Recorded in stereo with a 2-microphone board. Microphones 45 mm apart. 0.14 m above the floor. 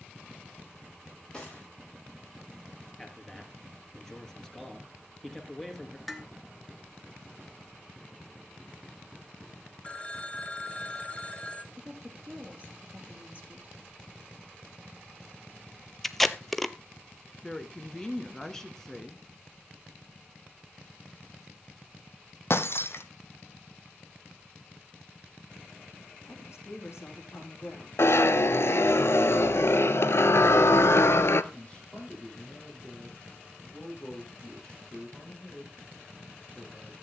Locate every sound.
1.3 s a gunshot: 15° left (ahead or behind), 9 m
3.0 s a man speaking: 10° left (ahead or behind), 2.5 m
6.1 s dishes clattering: 5° left (ahead or behind), 1.4 m
9.8 s a phone ringing: 25° left (ahead or behind), 1.3 m
11.7 s a woman speaking: 35° right (ahead or behind), 2.5 m
16.0 s tape being pulled: 5° left (ahead or behind), 0.6 m
17.4 s a woman speaking: 10° left (ahead or behind), 1.3 m
22.5 s breaking glass: 65° left (ahead or behind), 0.8 m
26.3 s a woman speaking: 80° left, 5.5 m
28.0 s a zipper: 70° left (ahead or behind), 0.6 m
31.5 s a man speaking: 20° left (ahead or behind), 7.5 m